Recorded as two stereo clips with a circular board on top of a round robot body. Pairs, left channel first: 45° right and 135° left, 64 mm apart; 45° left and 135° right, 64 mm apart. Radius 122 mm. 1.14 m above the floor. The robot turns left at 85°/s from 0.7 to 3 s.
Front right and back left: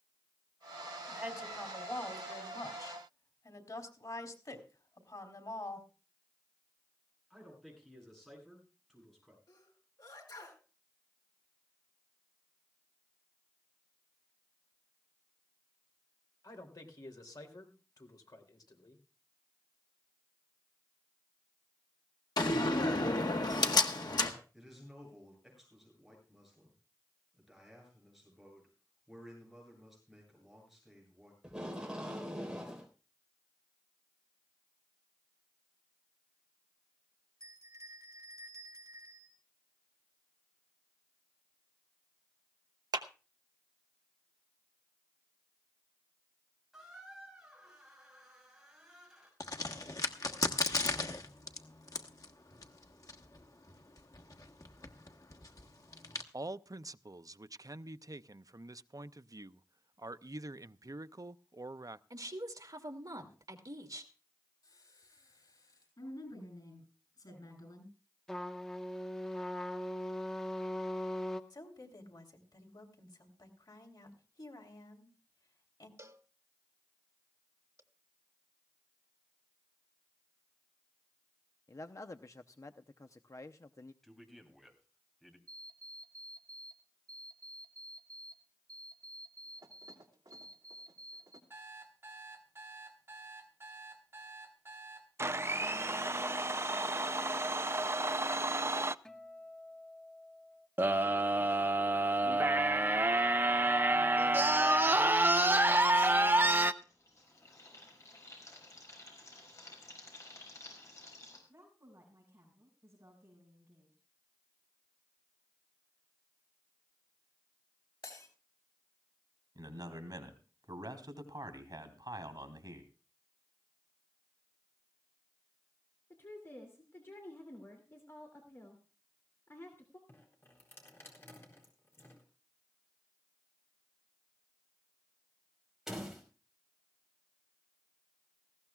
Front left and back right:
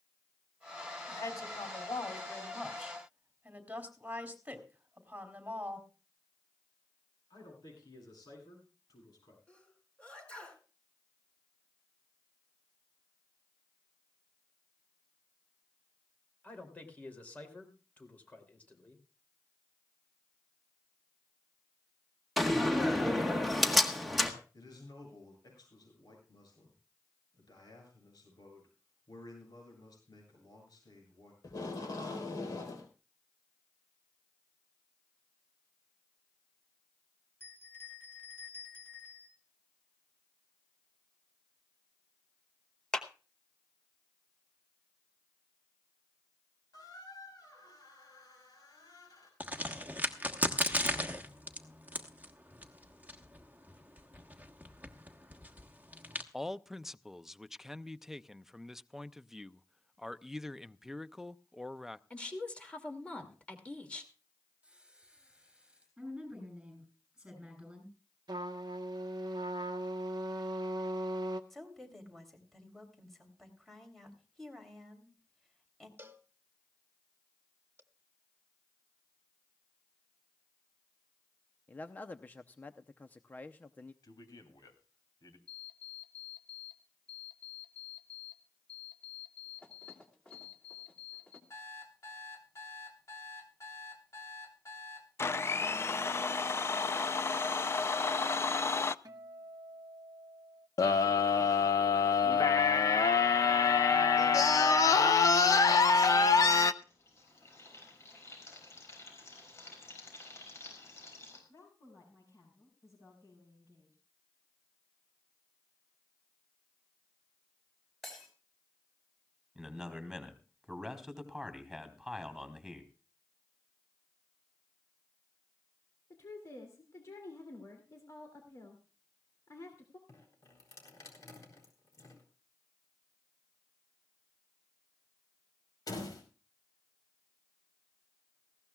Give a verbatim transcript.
The heads upon the walls bring much, and the dust lies thick upon them all. I don't think he is a cipher, Toodles cried. I don't think he is a cipher, Toodles cried instantly. It is an oval of exquisite white muslin, a diaphanous abode, wherein the mother must make a long-stayed voyage. All principles which can be taken from this point of view are either empirical or rational. And she was to have a month at each. I remember your name, said Magdalene. So vivid was it that he woke himself by crying out, "Here I am," and... Eleven other bishops met at the consecration of the need to begin with. It... In another minute, the rest of the party had piled on the heap. The truth is, the journey heavenward is all uphill. I have to...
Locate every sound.
1.1 s a woman speaking: 95° left, 3 m; by 5.9 s 70° right, 3 m
7.3 s a man speaking: 45° left, 9.5 m
9.5 s a sneeze: 30° right, 5.5 m
16.4 s a man speaking: 25° right, 3 m
22.4 s a door slam: 45° right, 1.4 m
24.5 s a man speaking: 50° left, 7.5 m
31.4 s tape being pulled: 60° left, 4 m
37.4 s a bell: 100° left, 4.5 m
42.9 s a clap: 120° left, 0.9 m
46.7 s a squeak: 55° left, 6 m
49.4 s a crack: 70° right, 1.2 m
56.3 s a man speaking: 140° left, 0.6 m
62.1 s a woman speaking: 115° left, 2.5 m
64.6 s a squeak: 65° right, 7 m
66.0 s a woman speaking: 60° right, 8.5 m
68.3 s a trumpet: 125° right, 0.7 m
71.5 s a woman speaking: 45° right, 3.5 m
76.0 s a cowbell: 170° left, 1.4 m
81.7 s a man speaking: 15° right, 0.7 m
84.0 s a man speaking: 45° left, 3 m
85.5 s an alarm clock: 120° left, 3 m
91.5 s an alarm clock: 85° left, 3 m
95.2 s a blender: 90° left, 0.5 m
99.0 s a guitar: 120° right, 1.1 m
100.8 s a scream: 80° left, 0.5 m
106.8 s frying: 5° right, 6 m
111.5 s a woman speaking: 80° left, 6.5 m
118.0 s breaking glass: 40° right, 5.5 m
119.5 s a man speaking: 140° left, 3 m
126.1 s a woman speaking: 5° left, 2.5 m
130.1 s dripping: 10° left, 4 m
135.9 s a door slam: 55° left, 5.5 m